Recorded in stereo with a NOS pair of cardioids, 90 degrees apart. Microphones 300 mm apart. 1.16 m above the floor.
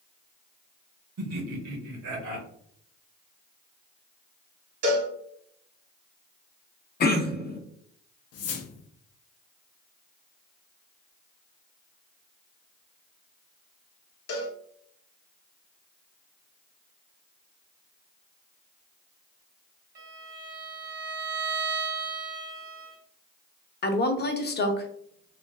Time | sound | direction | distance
1.2 | laughter | 60° right | 1.3 m
4.8 | a cowbell | 65° right | 1.5 m
7.0 | throat clearing | 35° left | 0.5 m
8.3 | a whoosh | 55° left | 0.6 m
14.3 | a cowbell | 55° left | 0.8 m
19.9 | a violin | 65° right | 1.6 m
23.8 | a woman speaking | 35° left | 0.7 m